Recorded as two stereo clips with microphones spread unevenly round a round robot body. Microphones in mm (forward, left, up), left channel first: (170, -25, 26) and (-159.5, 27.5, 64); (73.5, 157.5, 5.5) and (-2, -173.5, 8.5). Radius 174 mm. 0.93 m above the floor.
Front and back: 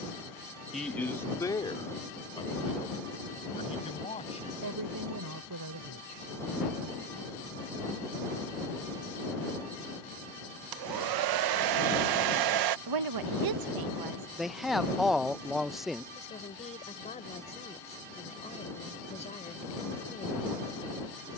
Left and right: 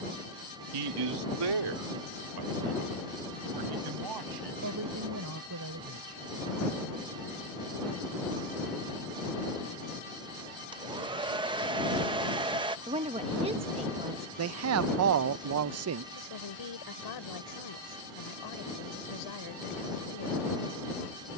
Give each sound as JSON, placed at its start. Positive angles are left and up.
{"t": 0.7, "sound": "a man speaking", "azimuth_deg": -100}
{"t": 4.6, "sound": "a woman speaking", "azimuth_deg": -150}
{"t": 10.7, "sound": "a hair dryer", "azimuth_deg": 180}
{"t": 12.9, "sound": "a woman speaking", "azimuth_deg": -175}
{"t": 14.4, "sound": "a man speaking", "azimuth_deg": -95}
{"t": 16.1, "sound": "a woman speaking", "azimuth_deg": 60}